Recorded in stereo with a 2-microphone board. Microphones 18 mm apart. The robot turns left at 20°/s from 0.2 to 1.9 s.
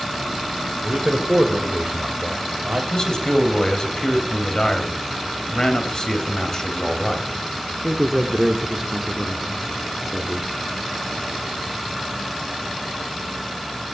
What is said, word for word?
Well, he could afford litigation like that. Uh, Missus Gilroy, as appears from the diary, ran up to see if the master was all right. Entonces el derecho que se considera.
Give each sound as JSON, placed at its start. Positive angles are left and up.
{"t": 0.8, "sound": "a man speaking", "side_deg": -65, "distance_m": 1.6}
{"t": 2.9, "sound": "a man speaking", "side_deg": 40, "distance_m": 2.5}
{"t": 7.8, "sound": "a man speaking", "side_deg": -20, "distance_m": 1.3}